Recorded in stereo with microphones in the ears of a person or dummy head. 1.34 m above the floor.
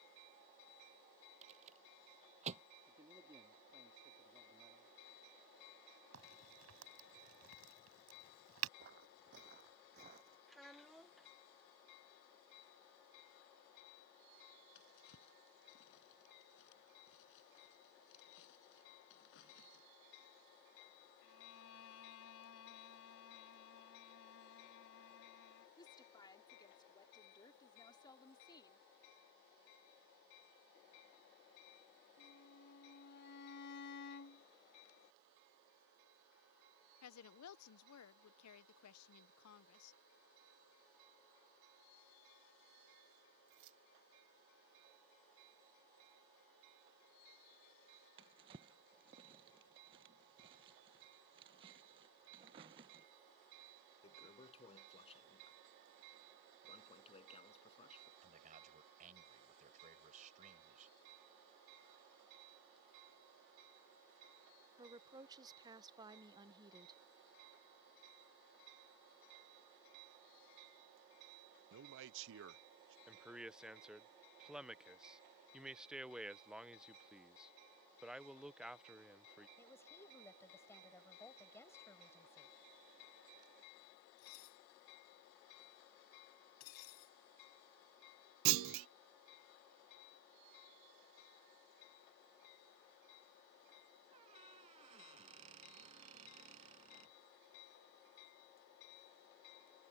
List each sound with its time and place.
1.4 s a rattle: 35° right (ahead or behind)
2.9 s a man speaking: 20° right (ahead or behind)
6.1 s a crack: 80° right
8.8 s footsteps: 55° right (ahead or behind); by 10.4 s 35° right (ahead or behind)
10.5 s a child speaking: centre (ahead or behind)
14.8 s a drawer: 65° left (ahead or behind)
21.2 s a violin: 70° left (ahead or behind)
25.8 s a woman speaking: 20° left (ahead or behind)
32.2 s a violin: 55° left (ahead or behind)
37.0 s a woman speaking: 80° left
43.5 s keys jangling: 70° right (ahead or behind)
48.2 s a drawer: 25° right (ahead or behind)
54.0 s a toilet flushing: 30° left (ahead or behind)
58.2 s a man speaking: 40° right (ahead or behind)
64.8 s a woman speaking: 20° right (ahead or behind)
71.7 s a man speaking: 60° right (ahead or behind)
73.1 s a man speaking: 5° right (ahead or behind)
79.6 s a woman speaking: 15° left (ahead or behind)
84.2 s dishes clattering: 85° left
88.5 s a clunk: 70° right (ahead or behind)
94.1 s a squeak: 30° right (ahead or behind)